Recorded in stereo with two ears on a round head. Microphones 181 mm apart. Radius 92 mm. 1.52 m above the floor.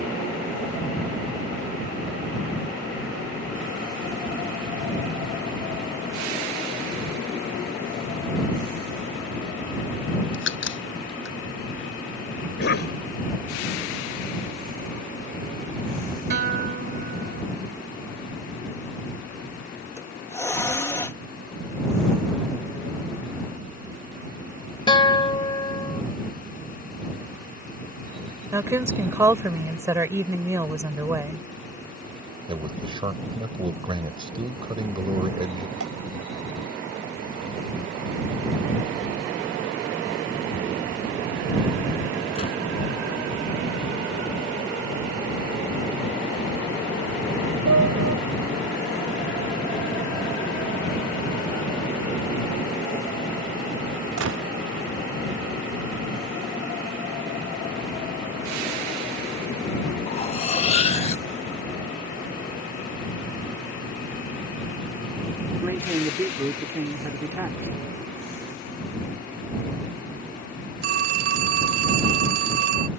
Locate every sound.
10.3 s a crack: 60° left (ahead or behind)
12.4 s a cough: 60° left (ahead or behind)
16.3 s a guitar: 55° right (ahead or behind)
20.0 s a hiss: 15° left (ahead or behind)
24.9 s a guitar: 25° left (ahead or behind)
28.5 s a woman speaking: 15° right (ahead or behind)
32.5 s a man speaking: 25° right (ahead or behind)
35.8 s dripping: 75° right (ahead or behind)
42.4 s a gunshot: 30° left (ahead or behind)
47.7 s a piano: 80° right
54.2 s a gunshot: 70° right (ahead or behind)
60.1 s cutlery clinking: 30° left (ahead or behind)
65.6 s a man speaking: 10° right (ahead or behind)
70.8 s a phone ringing: 55° right (ahead or behind)